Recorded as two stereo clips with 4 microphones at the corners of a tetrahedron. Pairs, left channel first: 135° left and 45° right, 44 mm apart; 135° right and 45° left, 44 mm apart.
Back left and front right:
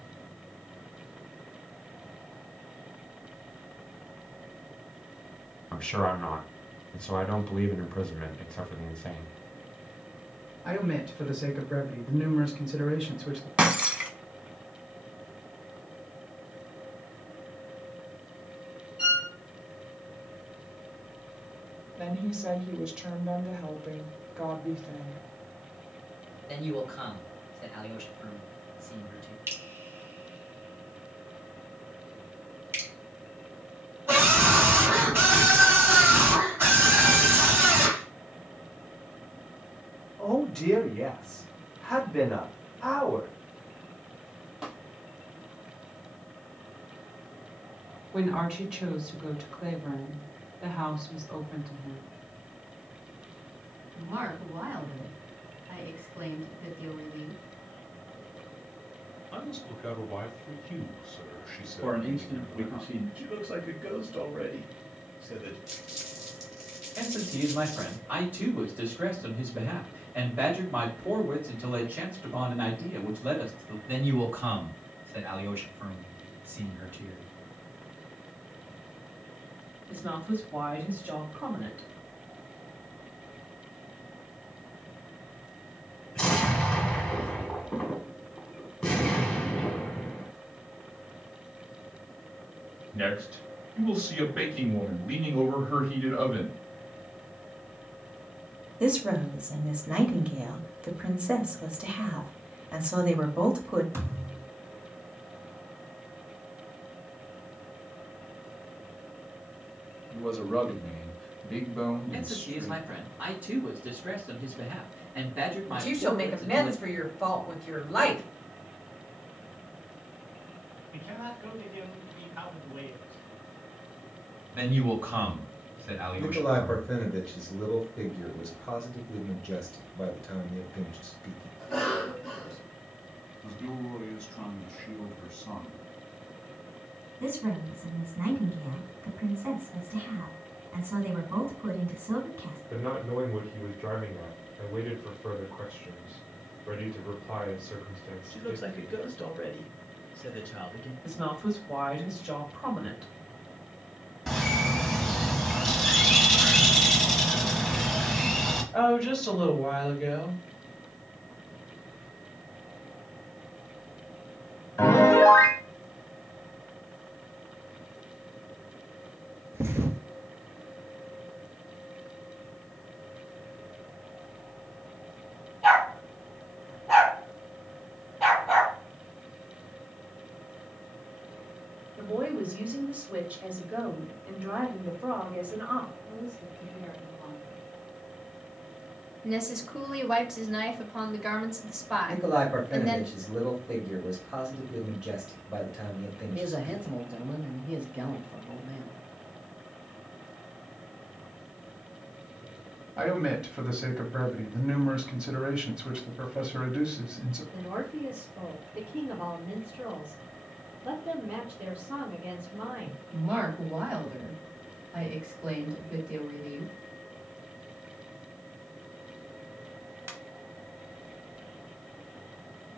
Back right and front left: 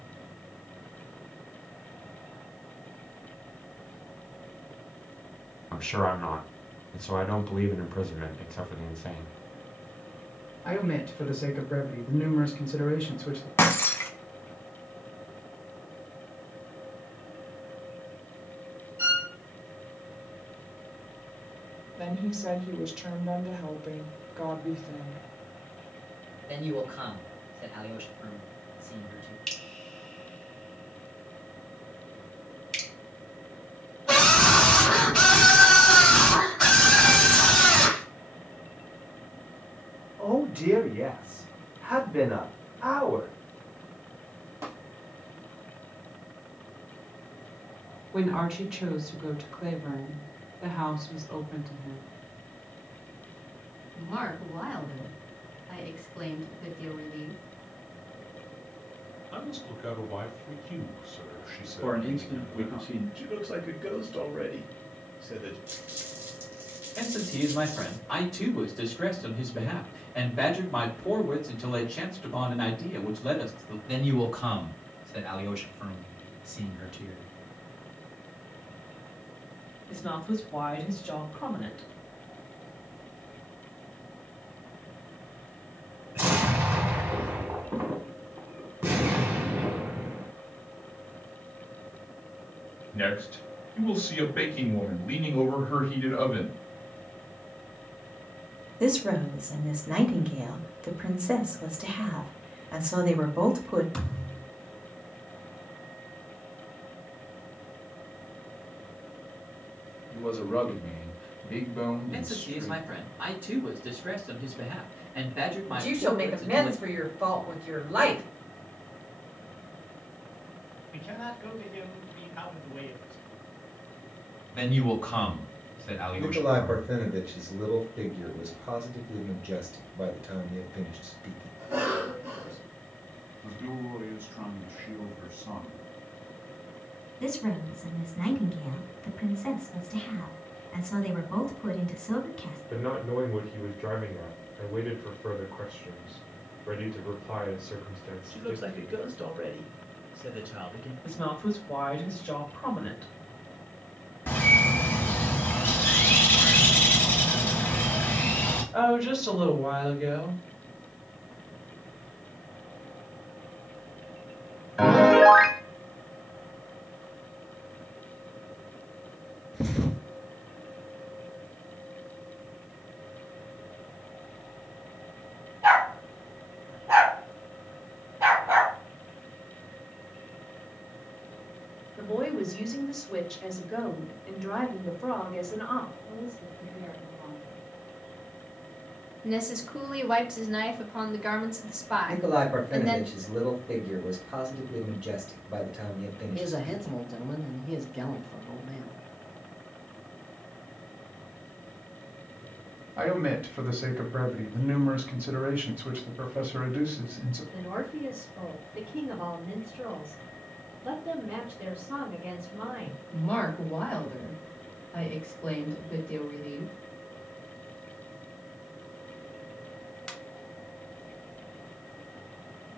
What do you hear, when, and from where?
5.7 s a man speaking: 175° left, 0.9 m
10.6 s a man speaking: 90° right, 1.3 m
13.6 s breaking glass: 110° right, 0.9 m
19.0 s a violin: 20° left, 1.7 m
22.0 s a woman speaking: 5° right, 0.9 m
26.5 s a man speaking: 50° left, 2 m
29.5 s dripping: 55° right, 1.2 m
34.1 s a scream: 35° right, 3 m
40.2 s a man speaking: 65° left, 1.2 m
44.6 s tapping: 35° left, 2 m
48.1 s a woman speaking: 5° left, 1.5 m
54.0 s a woman speaking: 30° right, 3 m
59.3 s a man speaking: 105° left, 1.2 m
61.8 s a man speaking: 35° right, 1.1 m
63.1 s a man speaking: 10° right, 1.0 m
65.7 s crumpling: 35° left, 3 m
67.0 s a man speaking: 50° right, 1.7 m
73.9 s a man speaking: 30° right, 2.5 m
79.9 s a woman speaking: 70° right, 1.9 m
86.2 s an explosion: 60° left, 1.3 m
92.9 s a man speaking: 95° right, 1.7 m
98.8 s a woman speaking: straight ahead, 1.0 m
103.9 s a thud: 60° right, 2.5 m
110.1 s a man speaking: 135° right, 1.3 m
112.1 s a man speaking: 5° left, 2.5 m
115.7 s a woman speaking: 45° left, 1.6 m
120.9 s a man speaking: 65° right, 2.5 m
124.5 s a man speaking: 80° right, 2 m
126.2 s a man speaking: 60° left, 1.3 m
131.6 s a cough: 45° left, 2 m
133.4 s a man speaking: 65° left, 2.0 m
137.2 s a woman speaking: 55° right, 3 m
142.7 s a man speaking: 5° right, 1.7 m
148.3 s a man speaking: 85° left, 1.5 m
151.0 s a woman speaking: 115° right, 1.5 m
154.3 s a bird: 135° right, 1.3 m
158.7 s a woman speaking: 90° left, 1.3 m
164.8 s a piano: 130° left, 0.5 m
169.5 s a thud: 50° right, 0.7 m
175.6 s a dog barking: 40° left, 2.5 m
182.0 s a woman speaking: 55° right, 1.1 m
186.1 s a woman speaking: 50° left, 2 m
189.2 s a woman speaking: 15° left, 0.8 m
192.1 s a man speaking: 15° left, 1.4 m
196.3 s a man speaking: 50° right, 1.0 m
203.0 s a man speaking: 20° left, 1.4 m
207.5 s a woman speaking: straight ahead, 2.5 m
213.1 s a woman speaking: 100° right, 1.8 m
220.1 s a ringtone: 60° right, 0.8 m